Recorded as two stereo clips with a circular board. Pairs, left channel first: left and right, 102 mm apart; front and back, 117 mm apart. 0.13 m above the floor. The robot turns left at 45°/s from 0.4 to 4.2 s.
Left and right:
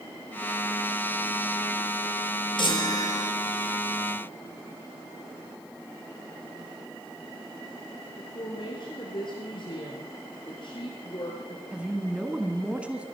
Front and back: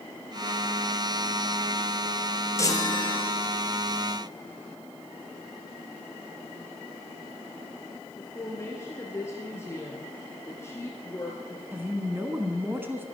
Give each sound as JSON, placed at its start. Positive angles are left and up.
{"t": 2.6, "sound": "a chime", "azimuth_deg": 60, "distance_m": 2.0}
{"t": 8.2, "sound": "a woman speaking", "azimuth_deg": 65, "distance_m": 2.5}
{"t": 11.7, "sound": "a woman speaking", "azimuth_deg": -145, "distance_m": 1.4}